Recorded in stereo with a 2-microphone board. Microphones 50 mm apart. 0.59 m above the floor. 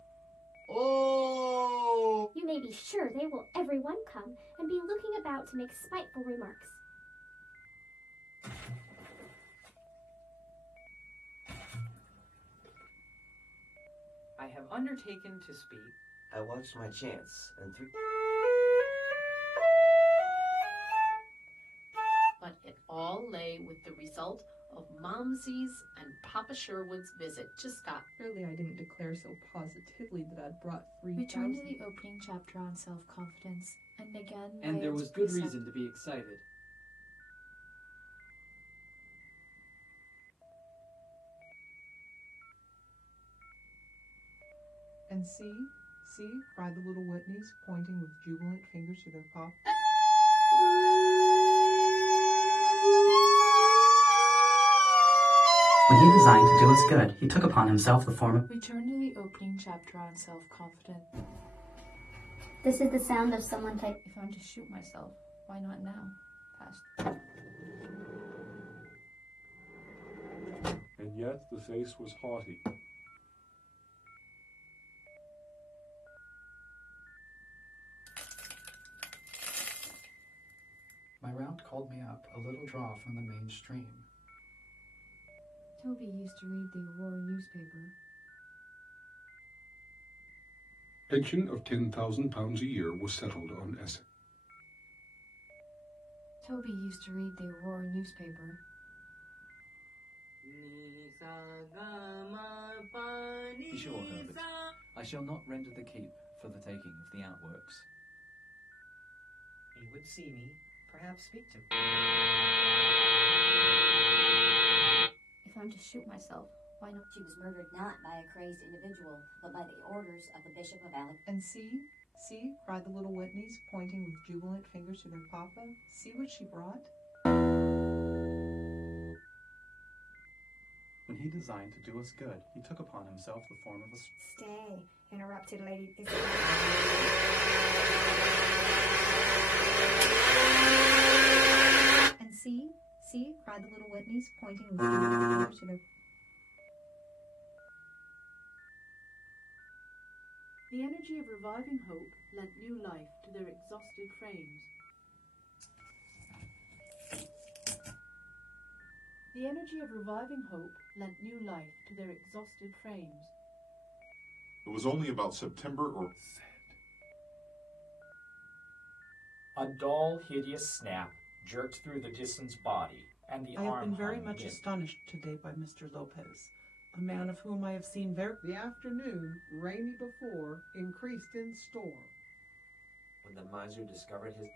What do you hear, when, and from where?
0.7 s a shout: centre (ahead or behind), 1.1 m; by 2.2 s 40° right (ahead or behind), 1.4 m
2.4 s a woman speaking: 15° right (ahead or behind), 1.1 m
8.4 s a splash: 40° right (ahead or behind), 1.7 m
14.4 s a man speaking: 5° right (ahead or behind), 1.0 m
16.3 s a man speaking: 40° left (ahead or behind), 0.8 m
17.9 s a flute: 40° right (ahead or behind), 0.6 m
22.4 s a woman speaking: 5° left (ahead or behind), 1.1 m
28.2 s a woman speaking: 15° right (ahead or behind), 0.8 m
31.2 s a woman speaking: 10° left (ahead or behind), 0.6 m
34.6 s a man speaking: 25° right (ahead or behind), 0.9 m
45.1 s a woman speaking: 15° right (ahead or behind), 1.1 m
49.7 s a scream: 20° left (ahead or behind), 0.6 m
55.9 s a man speaking: 40° right (ahead or behind), 1.6 m
58.5 s a woman speaking: 35° left (ahead or behind), 0.7 m
61.1 s typing on a keyboard: 40° right (ahead or behind), 1.6 m
64.0 s a woman speaking: 5° left (ahead or behind), 0.8 m
67.0 s a sliding door: 15° left (ahead or behind), 0.5 m
71.0 s a man speaking: 15° left (ahead or behind), 0.5 m
72.7 s a thud: 20° left (ahead or behind), 0.9 m
78.1 s a crack: 30° left (ahead or behind), 0.6 m
81.2 s a man speaking: centre (ahead or behind), 1.4 m
85.8 s a woman speaking: 5° right (ahead or behind), 1.0 m
91.1 s a man speaking: 20° left (ahead or behind), 0.6 m
96.4 s a woman speaking: 5° left (ahead or behind), 1.2 m
100.4 s singing: 70° right (ahead or behind), 0.8 m
103.7 s a man speaking: 5° left (ahead or behind), 0.7 m
109.8 s a man speaking: 20° left (ahead or behind), 1.0 m
111.7 s a buzzer: 20° right (ahead or behind), 0.7 m
115.5 s a woman speaking: 10° right (ahead or behind), 0.8 m
117.1 s a woman speaking: 55° right (ahead or behind), 1.2 m
121.3 s a woman speaking: centre (ahead or behind), 1.1 m
127.2 s a guitar: 15° left (ahead or behind), 0.8 m
131.1 s a man speaking: 15° right (ahead or behind), 0.6 m
134.2 s a woman speaking: 25° right (ahead or behind), 0.8 m
136.1 s a blender: 55° right (ahead or behind), 1.4 m
142.2 s a woman speaking: 25° right (ahead or behind), 0.6 m
144.8 s typing on a keyboard: 40° right (ahead or behind), 1.4 m
150.7 s a woman speaking: 30° left (ahead or behind), 0.6 m
155.6 s tearing paper: 15° left (ahead or behind), 0.6 m
159.3 s a woman speaking: 10° left (ahead or behind), 1.3 m
164.7 s a man speaking: 5° right (ahead or behind), 0.8 m
166.2 s whispering: 55° right (ahead or behind), 1.1 m
169.6 s a man speaking: 35° right (ahead or behind), 1.2 m
173.6 s a woman speaking: 20° right (ahead or behind), 0.9 m
178.4 s a woman speaking: 35° right (ahead or behind), 0.7 m
183.2 s a man speaking: 35° right (ahead or behind), 1.2 m